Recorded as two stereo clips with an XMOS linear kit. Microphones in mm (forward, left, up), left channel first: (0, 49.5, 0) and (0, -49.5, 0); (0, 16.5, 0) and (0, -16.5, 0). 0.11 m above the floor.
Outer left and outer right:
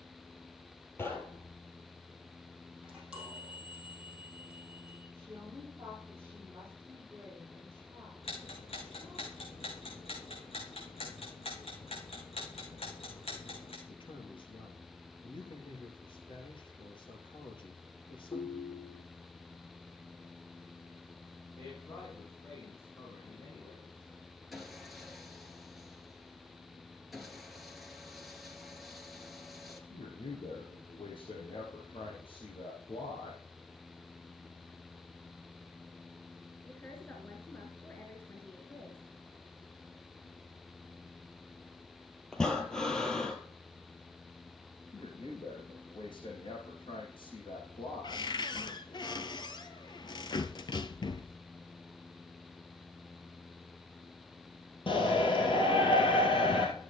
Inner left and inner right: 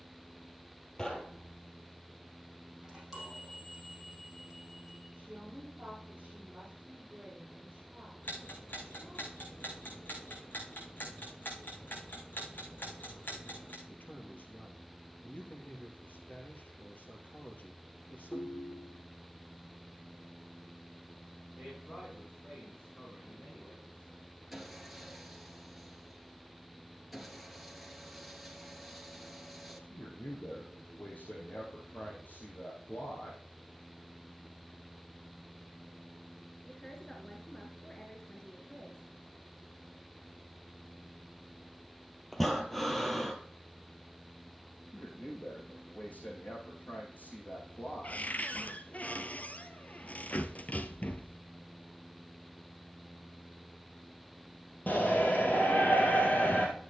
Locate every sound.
1.0 s knocking: 20° left (ahead or behind), 2 m
2.8 s a chime: 10° right (ahead or behind), 5 m
5.1 s a woman speaking: 25° right (ahead or behind), 6.5 m
8.2 s ticking: 70° left (ahead or behind), 3.5 m
13.8 s a man speaking: 60° left (ahead or behind), 3 m
18.3 s a ringtone: 60° left (ahead or behind), 2.5 m
21.6 s a man speaking: 30° left (ahead or behind), 5.5 m
24.5 s sawing: centre (ahead or behind), 1.6 m
29.9 s a man speaking: 55° left (ahead or behind), 3.5 m
36.6 s a woman speaking: 20° left (ahead or behind), 1.7 m
42.3 s breathing: 5° left (ahead or behind), 1.5 m
44.9 s a man speaking: 55° left (ahead or behind), 5.5 m
48.0 s a cupboard door: 50° left (ahead or behind), 0.7 m
54.9 s a shout: 60° left (ahead or behind), 2.5 m